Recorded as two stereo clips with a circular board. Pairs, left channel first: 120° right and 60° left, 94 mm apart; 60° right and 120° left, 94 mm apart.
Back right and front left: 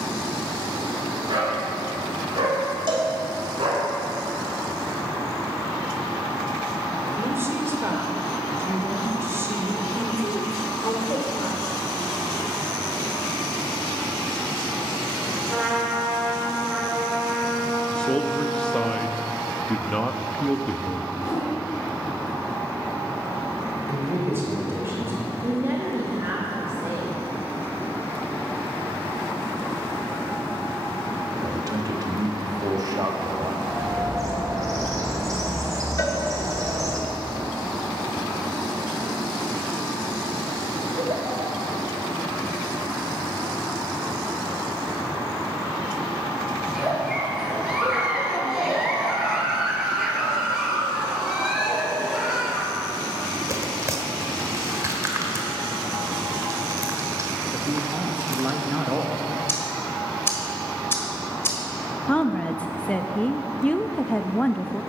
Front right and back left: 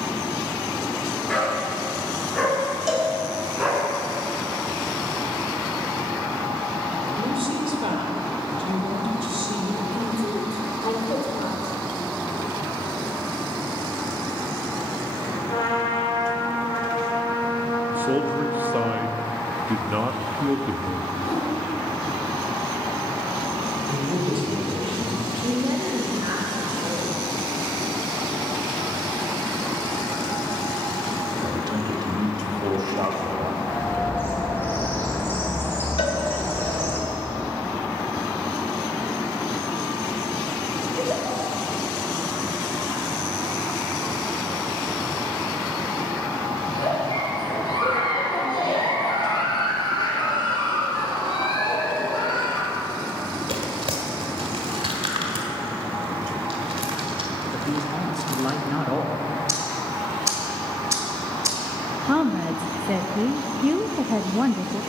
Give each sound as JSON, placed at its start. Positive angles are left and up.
{"t": 1.3, "sound": "a dog barking", "azimuth_deg": 25, "distance_m": 4.5}
{"t": 2.9, "sound": "a cowbell", "azimuth_deg": 35, "distance_m": 2.5}
{"t": 7.0, "sound": "a woman speaking", "azimuth_deg": 120, "distance_m": 1.9}
{"t": 9.9, "sound": "a woman speaking", "azimuth_deg": -75, "distance_m": 2.0}
{"t": 15.5, "sound": "a trumpet", "azimuth_deg": -25, "distance_m": 2.5}
{"t": 17.9, "sound": "a man speaking", "azimuth_deg": 170, "distance_m": 0.6}
{"t": 21.2, "sound": "a whoosh", "azimuth_deg": -65, "distance_m": 3.5}
{"t": 23.9, "sound": "a man speaking", "azimuth_deg": 120, "distance_m": 3.5}
{"t": 25.4, "sound": "a woman speaking", "azimuth_deg": 110, "distance_m": 1.4}
{"t": 31.4, "sound": "a man speaking", "azimuth_deg": 95, "distance_m": 1.4}
{"t": 33.6, "sound": "a bird", "azimuth_deg": 5, "distance_m": 3.5}
{"t": 36.0, "sound": "a cowbell", "azimuth_deg": -70, "distance_m": 1.3}
{"t": 41.0, "sound": "a giggle", "azimuth_deg": 50, "distance_m": 2.0}
{"t": 46.7, "sound": "a giggle", "azimuth_deg": -25, "distance_m": 3.0}
{"t": 53.5, "sound": "tearing paper", "azimuth_deg": 115, "distance_m": 1.6}
{"t": 57.5, "sound": "a man speaking", "azimuth_deg": 20, "distance_m": 1.1}
{"t": 59.5, "sound": "ticking", "azimuth_deg": 175, "distance_m": 1.7}
{"t": 62.1, "sound": "a woman speaking", "azimuth_deg": 180, "distance_m": 0.5}